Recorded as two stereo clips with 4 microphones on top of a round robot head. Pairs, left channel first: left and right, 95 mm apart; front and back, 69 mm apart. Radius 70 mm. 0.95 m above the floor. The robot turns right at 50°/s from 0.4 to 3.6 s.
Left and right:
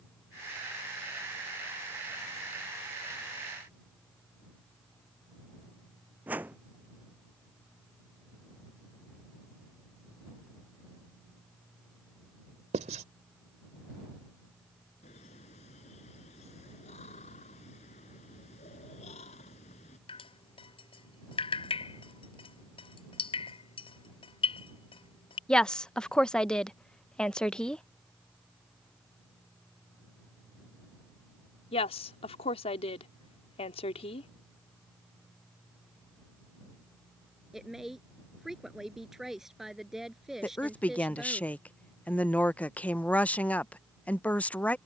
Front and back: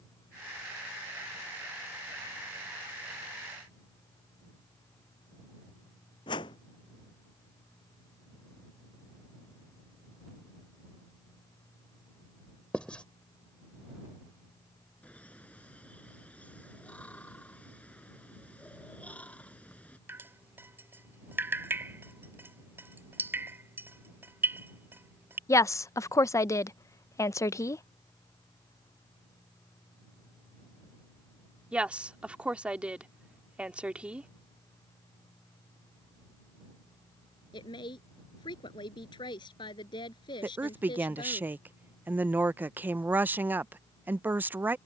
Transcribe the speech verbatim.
Yes, of course I did, answered he. Yes, of course I did, answered he. It may frequently be traced by the dead fish. The earth began to shake, and the Norka came rushing up and burst right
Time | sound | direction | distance
6.3 | a whoosh | 10° right | ?
12.7 | writing | 80° right | ?
15.0 | laughter | 70° left | ?
20.1 | dripping | 120° left | ?
25.5 | a woman speaking | 10° left | ?
31.7 | a woman speaking | 105° left | ?
37.5 | a woman speaking | straight ahead | ?
40.4 | a woman speaking | 150° left | ?